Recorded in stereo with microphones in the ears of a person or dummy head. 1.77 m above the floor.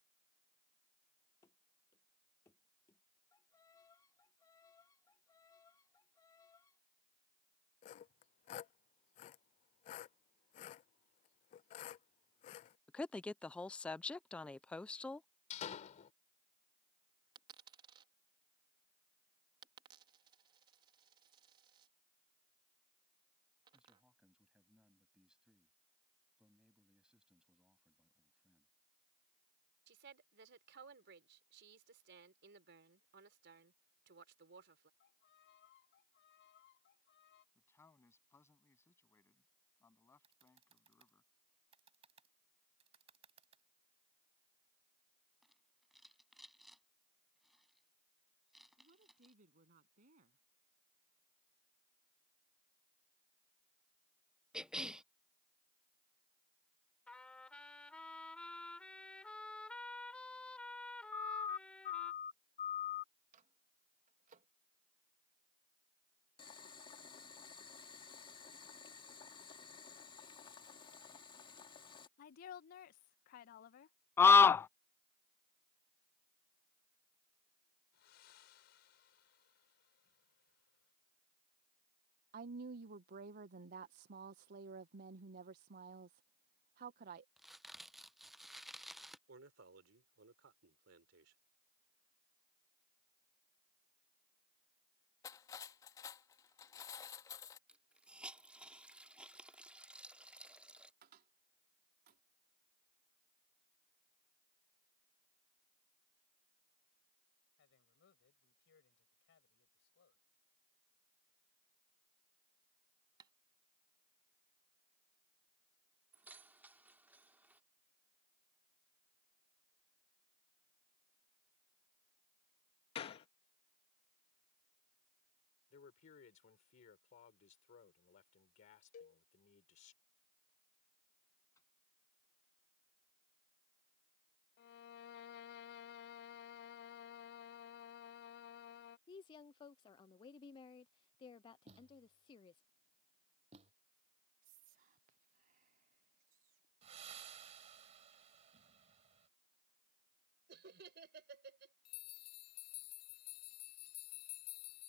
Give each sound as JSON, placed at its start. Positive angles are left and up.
{"t": 1.4, "sound": "running footsteps", "side_deg": 25}
{"t": 3.3, "sound": "a violin", "side_deg": 25}
{"t": 7.8, "sound": "sawing", "side_deg": 50}
{"t": 12.9, "sound": "a woman speaking", "side_deg": 10}
{"t": 15.5, "sound": "a door slam", "side_deg": 50}
{"t": 17.4, "sound": "a dropped coin", "side_deg": -25}
{"t": 23.7, "sound": "a man speaking", "side_deg": -5}
{"t": 29.9, "sound": "a woman speaking", "side_deg": -70}
{"t": 35.0, "sound": "a violin", "side_deg": 80}
{"t": 37.5, "sound": "a man speaking", "side_deg": 15}
{"t": 40.2, "sound": "typing on a keyboard", "side_deg": -35}
{"t": 45.4, "sound": "a rattle", "side_deg": 0}
{"t": 48.8, "sound": "a woman speaking", "side_deg": -50}
{"t": 54.5, "sound": "a cough", "side_deg": -5}
{"t": 57.1, "sound": "a trumpet", "side_deg": 5}
{"t": 61.1, "sound": "a siren", "side_deg": 25}
{"t": 63.3, "sound": "a microwave", "side_deg": -50}
{"t": 66.4, "sound": "boiling", "side_deg": 30}
{"t": 72.2, "sound": "a woman speaking", "side_deg": 60}
{"t": 74.2, "sound": "a scream", "side_deg": 15}
{"t": 77.9, "sound": "breathing", "side_deg": 70}
{"t": 82.3, "sound": "a woman speaking", "side_deg": -60}
{"t": 87.4, "sound": "a crack", "side_deg": 0}
{"t": 89.3, "sound": "a man speaking", "side_deg": -80}
{"t": 95.2, "sound": "cutlery clinking", "side_deg": 25}
{"t": 97.7, "sound": "a hiss", "side_deg": -10}
{"t": 101.0, "sound": "a cupboard door", "side_deg": -55}
{"t": 107.6, "sound": "a man speaking", "side_deg": 85}
{"t": 113.2, "sound": "tapping", "side_deg": -25}
{"t": 116.1, "sound": "keys jangling", "side_deg": -10}
{"t": 123.0, "sound": "a gunshot", "side_deg": 35}
{"t": 125.7, "sound": "a man speaking", "side_deg": 50}
{"t": 128.9, "sound": "a cowbell", "side_deg": 50}
{"t": 131.6, "sound": "a microwave", "side_deg": 20}
{"t": 134.6, "sound": "a violin", "side_deg": 75}
{"t": 139.1, "sound": "a woman speaking", "side_deg": 30}
{"t": 141.7, "sound": "a thud", "side_deg": -35}
{"t": 144.4, "sound": "whispering", "side_deg": -50}
{"t": 146.8, "sound": "breathing", "side_deg": -40}
{"t": 150.5, "sound": "laughter", "side_deg": -65}
{"t": 151.8, "sound": "a bell", "side_deg": 75}